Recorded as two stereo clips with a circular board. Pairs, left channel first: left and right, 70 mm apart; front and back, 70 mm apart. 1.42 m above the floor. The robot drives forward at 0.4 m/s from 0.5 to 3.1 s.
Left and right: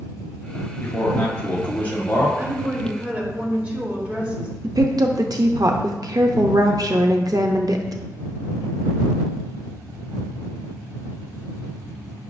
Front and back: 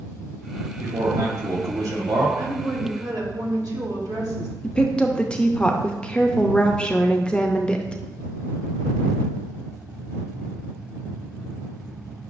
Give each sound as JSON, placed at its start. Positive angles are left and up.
{"t": 0.8, "sound": "a man speaking", "azimuth_deg": 150, "distance_m": 1.9}
{"t": 2.4, "sound": "a woman speaking", "azimuth_deg": -160, "distance_m": 2.0}
{"t": 4.6, "sound": "a woman speaking", "azimuth_deg": -75, "distance_m": 0.6}